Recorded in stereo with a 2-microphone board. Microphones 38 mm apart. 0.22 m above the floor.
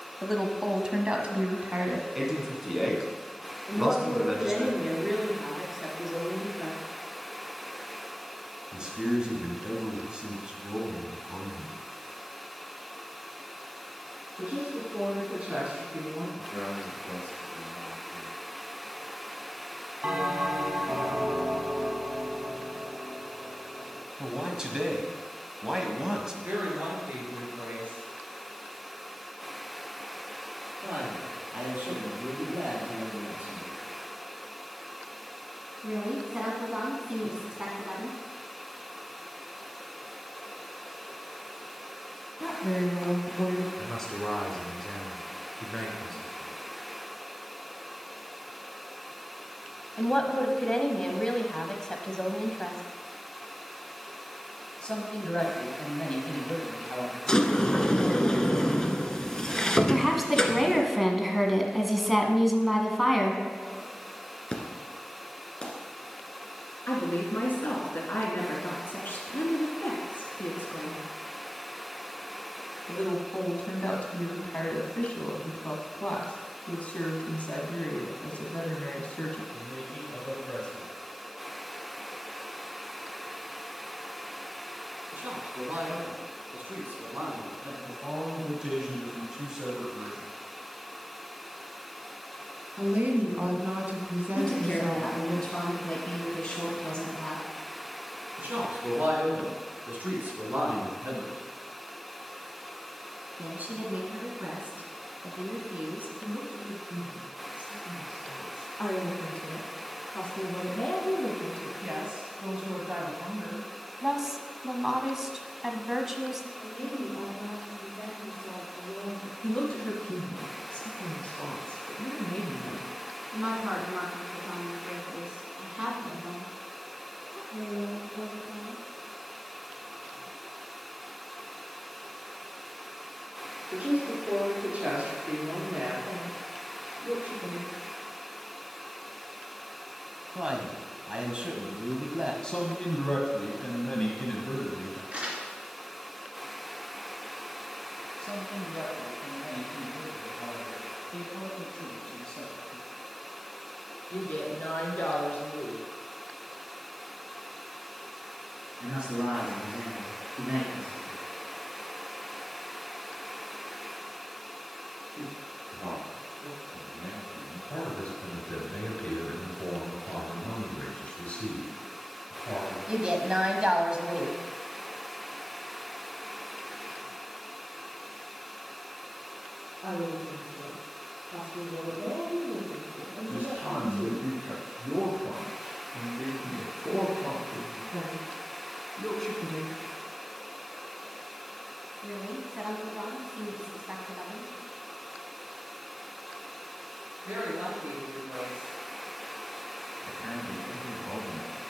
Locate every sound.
0.2 s a woman speaking: 5° left (ahead or behind), 1.2 m; by 2.0 s 55° right (ahead or behind), 1.7 m
2.1 s a man speaking: 10° right (ahead or behind), 2.5 m
3.7 s a woman speaking: 5° right (ahead or behind), 2.5 m
8.7 s a man speaking: 25° right (ahead or behind), 1.7 m
14.4 s a woman speaking: 40° right (ahead or behind), 2.5 m
16.4 s a man speaking: 65° right (ahead or behind), 4.5 m
20.0 s a bell: 35° right (ahead or behind), 1.2 m
24.2 s a man speaking: 20° right (ahead or behind), 1.6 m
26.4 s a woman speaking: 65° right (ahead or behind), 3.5 m
30.8 s a man speaking: 70° right (ahead or behind), 4.5 m
35.8 s a woman speaking: 25° right (ahead or behind), 1.7 m
42.4 s a woman speaking: 10° left (ahead or behind), 1.3 m
43.8 s a man speaking: 10° left (ahead or behind), 2.5 m
50.0 s a woman speaking: 20° left (ahead or behind), 1.0 m
54.8 s a man speaking: 25° left (ahead or behind), 1.4 m
57.3 s a sliding door: 20° left (ahead or behind), 0.8 m
59.9 s a woman speaking: centre (ahead or behind), 1.5 m
64.5 s an explosion: 25° left (ahead or behind), 1.7 m
66.9 s a woman speaking: 60° left (ahead or behind), 2.5 m
72.9 s a woman speaking: 45° left (ahead or behind), 1.5 m
79.5 s a man speaking: 15° left (ahead or behind), 3 m
85.1 s a man speaking: 55° right (ahead or behind), 2.5 m
87.8 s a man speaking: 15° right (ahead or behind), 1.5 m
92.8 s a woman speaking: 55° right (ahead or behind), 1.7 m
94.3 s a woman speaking: 30° left (ahead or behind), 2.5 m
98.4 s a man speaking: 60° right (ahead or behind), 3 m
103.4 s a woman speaking: 55° right (ahead or behind), 2 m
106.2 s a woman speaking: 50° right (ahead or behind), 1.9 m
108.8 s a woman speaking: 35° left (ahead or behind), 2.5 m
111.8 s a woman speaking: 35° right (ahead or behind), 1.1 m
114.0 s a woman speaking: 10° right (ahead or behind), 1.2 m
116.6 s a woman speaking: 35° left (ahead or behind), 3.5 m
119.4 s a woman speaking: 30° left (ahead or behind), 1.3 m
123.3 s a woman speaking: 25° right (ahead or behind), 2.5 m
127.3 s a woman speaking: 10° right (ahead or behind), 2 m
133.7 s a woman speaking: 45° right (ahead or behind), 4 m
136.1 s a woman speaking: 70° right (ahead or behind), 3.5 m
140.3 s a man speaking: 30° right (ahead or behind), 1.1 m
142.4 s a man speaking: 25° left (ahead or behind), 1.1 m
145.1 s crumpling: 35° right (ahead or behind), 3 m
148.2 s a man speaking: 20° left (ahead or behind), 1.3 m
154.1 s a woman speaking: 60° left (ahead or behind), 3 m
158.8 s a man speaking: 35° right (ahead or behind), 3 m
165.2 s a man speaking: 65° right (ahead or behind), 3 m
167.7 s a man speaking: 40° left (ahead or behind), 4 m
172.9 s a woman speaking: 25° right (ahead or behind), 1.3 m
179.8 s a woman speaking: 75° right (ahead or behind), 3.5 m
183.3 s a man speaking: 55° right (ahead or behind), 5 m
187.9 s a woman speaking: 5° left (ahead or behind), 2 m
192.0 s a woman speaking: 30° right (ahead or behind), 1.9 m
197.2 s a woman speaking: 70° right (ahead or behind), 5 m
200.0 s a man speaking: 15° left (ahead or behind), 1.2 m